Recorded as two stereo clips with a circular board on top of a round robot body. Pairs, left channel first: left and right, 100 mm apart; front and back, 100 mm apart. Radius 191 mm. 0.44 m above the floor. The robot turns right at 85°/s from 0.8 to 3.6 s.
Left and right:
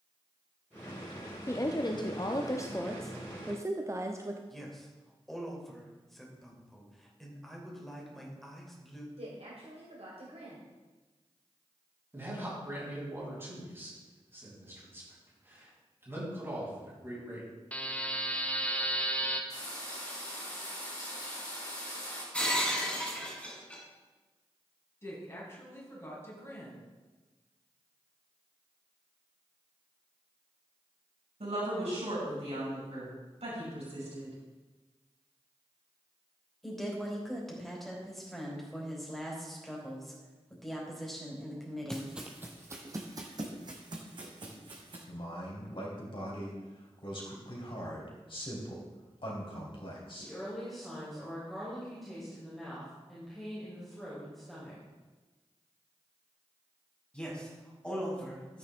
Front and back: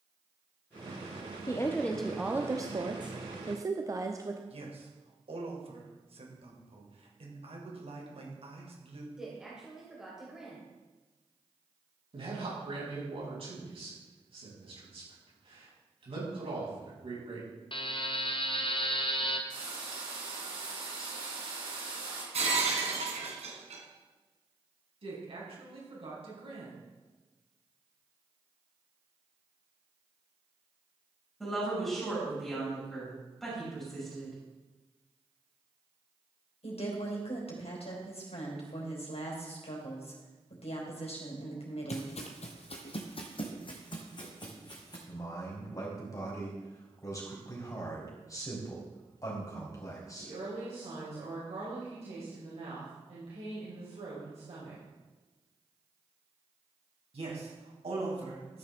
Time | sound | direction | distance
1.5 | a woman speaking | 40° left | 1.0 m
4.5 | a man speaking | straight behind | 3 m
9.2 | a woman speaking | 95° right | 2.5 m
12.1 | a man speaking | 155° right | 6 m
17.7 | a buzzer | 15° left | 1.3 m
19.5 | frying | 145° left | 4.5 m
22.3 | breaking glass | 170° left | 2.5 m
25.0 | a woman speaking | 155° left | 4 m
31.4 | a woman speaking | 90° right | 6 m
36.6 | a woman speaking | 5° left | 3.5 m
41.9 | footsteps | 5° left | 0.8 m
45.1 | a man speaking | 55° left | 3.5 m
50.2 | a woman speaking | straight behind | 3.5 m
57.1 | a man speaking | 170° left | 4.5 m